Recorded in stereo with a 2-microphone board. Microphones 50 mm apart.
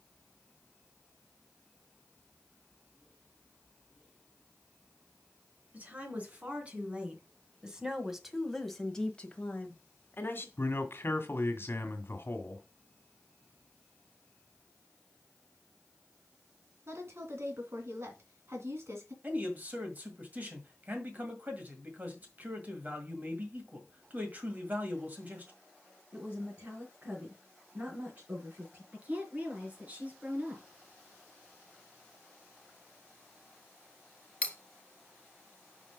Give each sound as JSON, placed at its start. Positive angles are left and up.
{"t": 5.7, "sound": "a woman speaking", "side_deg": -30, "distance_m": 3.0}
{"t": 10.6, "sound": "a man speaking", "side_deg": 55, "distance_m": 1.7}
{"t": 16.9, "sound": "a woman speaking", "side_deg": -60, "distance_m": 2.0}
{"t": 19.2, "sound": "a man speaking", "side_deg": -35, "distance_m": 1.9}
{"t": 26.1, "sound": "a woman speaking", "side_deg": -35, "distance_m": 4.0}
{"t": 28.9, "sound": "a woman speaking", "side_deg": -30, "distance_m": 3.5}
{"t": 34.4, "sound": "cutlery clinking", "side_deg": 30, "distance_m": 0.5}